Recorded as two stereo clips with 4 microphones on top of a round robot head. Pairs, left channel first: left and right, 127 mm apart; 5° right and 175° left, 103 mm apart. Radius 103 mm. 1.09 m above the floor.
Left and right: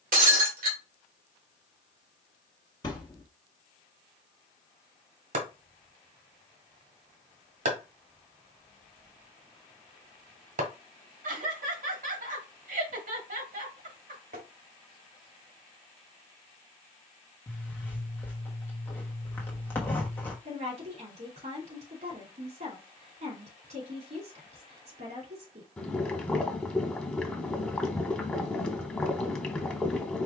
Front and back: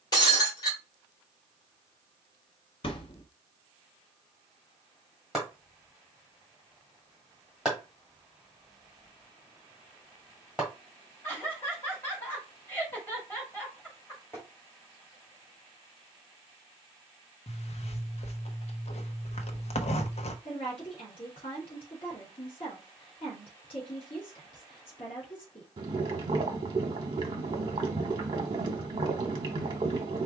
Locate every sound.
0.1 s breaking glass: 65° right, 1.7 m
2.8 s a thud: 25° left, 0.8 m
5.3 s chopping: 95° right, 1.3 m
11.2 s laughter: 80° right, 2.0 m
14.3 s tapping: 75° right, 1.5 m
17.5 s a zipper: 10° left, 0.7 m
20.4 s a woman speaking: 50° right, 2.5 m
25.8 s boiling: 165° left, 0.9 m